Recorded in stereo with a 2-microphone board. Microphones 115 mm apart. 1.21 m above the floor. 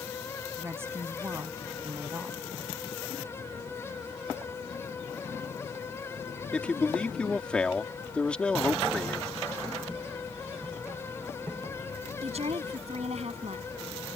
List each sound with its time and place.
0.6 s a woman speaking: 20° right (ahead or behind)
6.5 s a man speaking: 10° left (ahead or behind)
12.2 s a woman speaking: 65° right (ahead or behind)